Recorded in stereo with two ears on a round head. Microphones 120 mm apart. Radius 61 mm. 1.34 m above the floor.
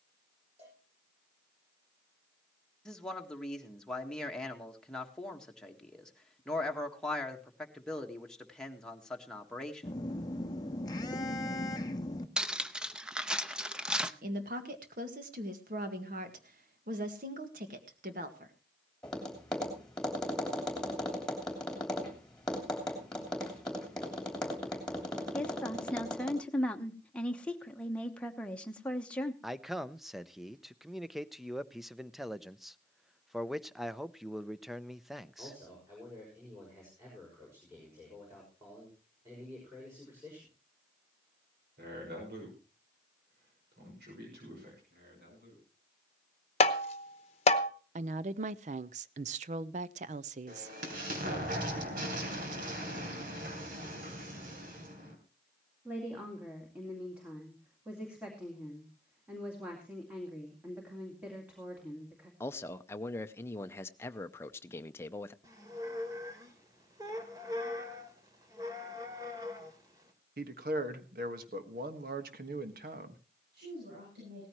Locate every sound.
0.6 s a cowbell: 45° right (ahead or behind), 10 m
2.9 s a man speaking: 5° left (ahead or behind), 1.6 m
9.8 s a phone buzzing: 30° left (ahead or behind), 0.8 m
12.4 s cutlery clinking: 5° right (ahead or behind), 0.7 m
14.2 s a woman speaking: 65° right (ahead or behind), 1.9 m
19.0 s tapping: 5° left (ahead or behind), 3 m
25.3 s a woman speaking: 10° left (ahead or behind), 1.0 m
29.4 s a man speaking: centre (ahead or behind), 0.6 m
35.4 s a man speaking: 20° right (ahead or behind), 6 m
41.8 s a man speaking: 80° right, 6.5 m
44.9 s a man speaking: 80° right, 9 m
46.6 s tapping: 50° left (ahead or behind), 0.9 m
48.0 s a woman speaking: 55° right (ahead or behind), 0.5 m
50.5 s an explosion: 75° right (ahead or behind), 3 m
55.9 s a woman speaking: 10° right (ahead or behind), 2 m
62.4 s a man speaking: 20° left (ahead or behind), 0.6 m
65.4 s a squeak: 25° right (ahead or behind), 1.8 m
70.4 s a man speaking: 80° right, 1.5 m
73.5 s a woman speaking: 80° right, 9.5 m